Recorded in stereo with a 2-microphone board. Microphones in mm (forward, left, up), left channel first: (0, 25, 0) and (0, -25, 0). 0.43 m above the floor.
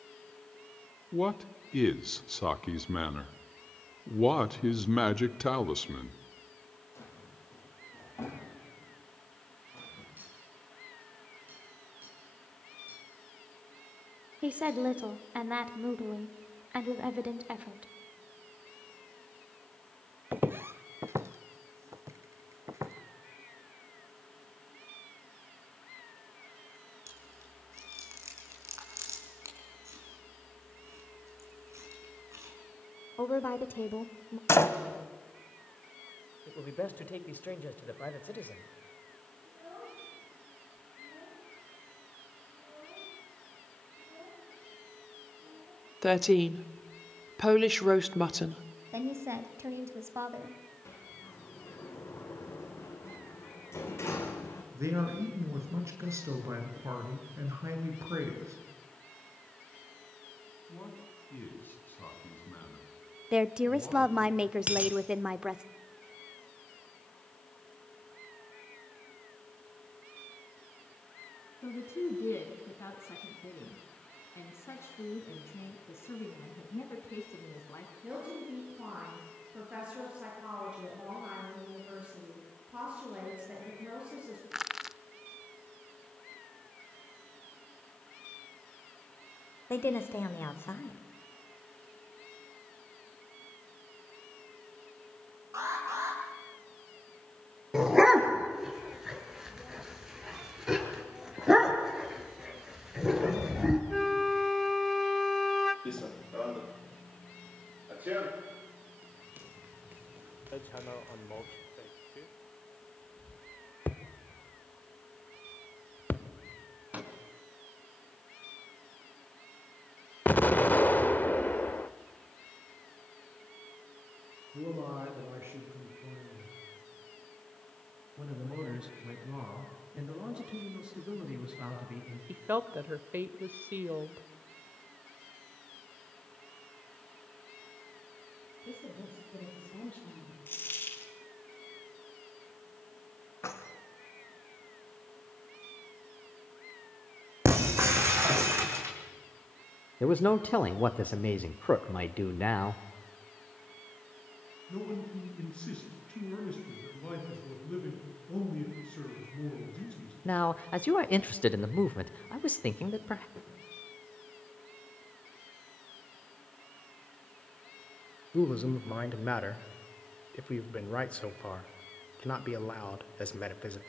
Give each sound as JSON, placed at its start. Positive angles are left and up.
{"t": 1.1, "sound": "a man speaking", "side_deg": 10, "distance_m": 0.7}
{"t": 7.0, "sound": "a drawer", "side_deg": 60, "distance_m": 7.5}
{"t": 10.2, "sound": "a clink", "side_deg": -40, "distance_m": 5.5}
{"t": 14.4, "sound": "a woman speaking", "side_deg": -30, "distance_m": 1.5}
{"t": 20.3, "sound": "footsteps", "side_deg": -40, "distance_m": 0.5}
{"t": 27.1, "sound": "chewing", "side_deg": -75, "distance_m": 5.5}
{"t": 33.2, "sound": "a woman speaking", "side_deg": 45, "distance_m": 1.1}
{"t": 34.5, "sound": "a door slam", "side_deg": 60, "distance_m": 1.8}
{"t": 36.5, "sound": "a man speaking", "side_deg": 35, "distance_m": 1.9}
{"t": 39.5, "sound": "a child speaking", "side_deg": -60, "distance_m": 8.5}
{"t": 46.0, "sound": "a woman speaking", "side_deg": -5, "distance_m": 0.8}
{"t": 48.9, "sound": "a woman speaking", "side_deg": -65, "distance_m": 2.5}
{"t": 50.9, "sound": "a sliding door", "side_deg": 65, "distance_m": 5.5}
{"t": 54.7, "sound": "a man speaking", "side_deg": -75, "distance_m": 5.5}
{"t": 60.7, "sound": "a man speaking", "side_deg": 40, "distance_m": 5.0}
{"t": 63.3, "sound": "a woman speaking", "side_deg": -20, "distance_m": 0.7}
{"t": 64.7, "sound": "a dropped coin", "side_deg": -30, "distance_m": 2.0}
{"t": 71.6, "sound": "a woman speaking", "side_deg": 60, "distance_m": 3.5}
{"t": 78.0, "sound": "a woman speaking", "side_deg": -20, "distance_m": 8.5}
{"t": 84.5, "sound": "crushing", "side_deg": -10, "distance_m": 0.7}
{"t": 89.7, "sound": "a woman speaking", "side_deg": 50, "distance_m": 1.9}
{"t": 95.5, "sound": "an alarm", "side_deg": -80, "distance_m": 7.5}
{"t": 97.7, "sound": "a dog barking", "side_deg": -10, "distance_m": 3.5}
{"t": 103.9, "sound": "a flute", "side_deg": 0, "distance_m": 1.1}
{"t": 105.8, "sound": "running footsteps", "side_deg": 20, "distance_m": 0.9}
{"t": 110.5, "sound": "hammering", "side_deg": 40, "distance_m": 1.1}
{"t": 116.9, "sound": "a microwave", "side_deg": -35, "distance_m": 3.5}
{"t": 120.2, "sound": "an explosion", "side_deg": 35, "distance_m": 1.1}
{"t": 124.5, "sound": "a man speaking", "side_deg": -55, "distance_m": 7.0}
{"t": 128.2, "sound": "a man speaking", "side_deg": -20, "distance_m": 7.5}
{"t": 132.3, "sound": "a woman speaking", "side_deg": -45, "distance_m": 1.2}
{"t": 138.6, "sound": "a woman speaking", "side_deg": 30, "distance_m": 9.5}
{"t": 140.5, "sound": "a dropped coin", "side_deg": 45, "distance_m": 2.5}
{"t": 143.4, "sound": "keys jangling", "side_deg": 70, "distance_m": 2.5}
{"t": 147.4, "sound": "breaking glass", "side_deg": -65, "distance_m": 5.0}
{"t": 150.0, "sound": "a man speaking", "side_deg": 30, "distance_m": 0.9}
{"t": 154.7, "sound": "a man speaking", "side_deg": 20, "distance_m": 7.0}
{"t": 160.2, "sound": "a man speaking", "side_deg": 30, "distance_m": 1.0}
{"t": 163.4, "sound": "a snare drum", "side_deg": -25, "distance_m": 8.0}
{"t": 168.3, "sound": "a man speaking", "side_deg": 25, "distance_m": 1.5}